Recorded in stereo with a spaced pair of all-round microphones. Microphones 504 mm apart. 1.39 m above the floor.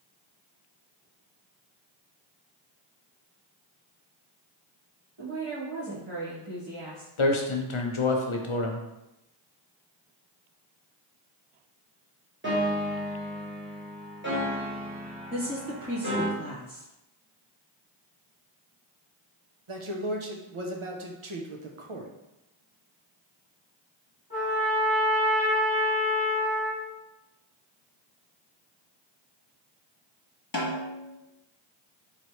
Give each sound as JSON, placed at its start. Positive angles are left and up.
{"t": 5.2, "sound": "a woman speaking", "side_deg": -60, "distance_m": 1.8}
{"t": 7.2, "sound": "a man speaking", "side_deg": 70, "distance_m": 0.7}
{"t": 12.4, "sound": "a piano", "side_deg": -20, "distance_m": 1.1}
{"t": 15.3, "sound": "a woman speaking", "side_deg": -80, "distance_m": 1.7}
{"t": 19.7, "sound": "a man speaking", "side_deg": -70, "distance_m": 0.8}
{"t": 24.3, "sound": "a trumpet", "side_deg": -50, "distance_m": 2.0}
{"t": 30.5, "sound": "a snare drum", "side_deg": 40, "distance_m": 1.0}